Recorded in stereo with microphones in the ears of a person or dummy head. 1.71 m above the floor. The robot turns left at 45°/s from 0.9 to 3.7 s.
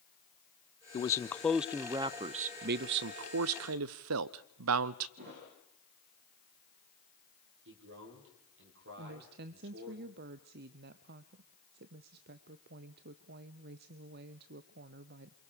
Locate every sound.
0.9 s a man speaking: 25° left, 0.5 m; by 5.1 s 95° right, 0.5 m
5.2 s a thud: 55° right (ahead or behind), 6.5 m
7.7 s a man speaking: 60° right (ahead or behind), 4.5 m
9.0 s a woman speaking: 50° right (ahead or behind), 0.5 m